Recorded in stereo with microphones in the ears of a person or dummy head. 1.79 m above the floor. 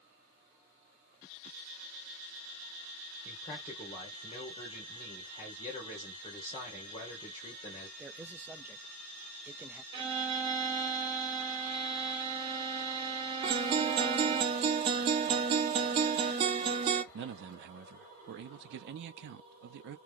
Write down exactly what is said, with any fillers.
In practical life, no urgent need has yet arisen for deciding whether to treat them as... There is a subject. It can happen. None of them, however, were able to give any account of the earth.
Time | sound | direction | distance
3.2 | a man speaking | 25° left (ahead or behind) | 1.4 m
8.0 | a man speaking | 5° right (ahead or behind) | 0.5 m
9.9 | a violin | 25° right (ahead or behind) | 0.9 m
13.4 | a guitar | 30° right (ahead or behind) | 0.7 m
17.1 | a man speaking | 60° right (ahead or behind) | 0.5 m